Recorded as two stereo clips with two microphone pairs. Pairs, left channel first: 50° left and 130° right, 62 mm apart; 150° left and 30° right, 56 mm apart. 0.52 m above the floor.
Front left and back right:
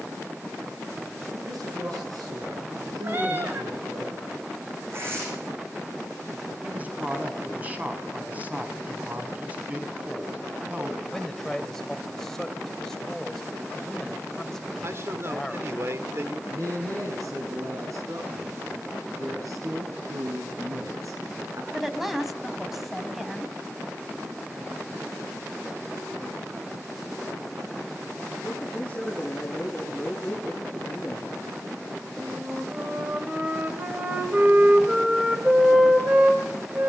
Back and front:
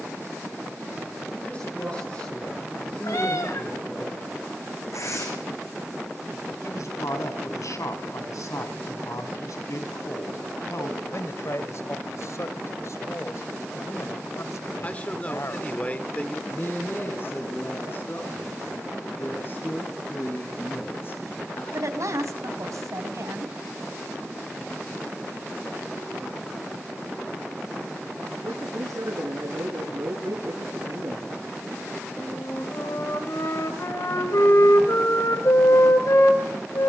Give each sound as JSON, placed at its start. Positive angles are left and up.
{"t": 1.4, "sound": "a man speaking", "azimuth_deg": -140, "distance_m": 9.0}
{"t": 3.0, "sound": "a cat meowing", "azimuth_deg": 170, "distance_m": 2.5}
{"t": 4.9, "sound": "tearing paper", "azimuth_deg": 180, "distance_m": 10.0}
{"t": 6.6, "sound": "a man speaking", "azimuth_deg": 165, "distance_m": 5.5}
{"t": 11.1, "sound": "a man speaking", "azimuth_deg": 130, "distance_m": 2.5}
{"t": 14.8, "sound": "a man speaking", "azimuth_deg": -155, "distance_m": 1.9}
{"t": 16.5, "sound": "a man speaking", "azimuth_deg": -160, "distance_m": 4.5}
{"t": 21.7, "sound": "a woman speaking", "azimuth_deg": -45, "distance_m": 3.5}
{"t": 28.4, "sound": "a man speaking", "azimuth_deg": -20, "distance_m": 7.0}
{"t": 32.2, "sound": "a flute", "azimuth_deg": 160, "distance_m": 3.0}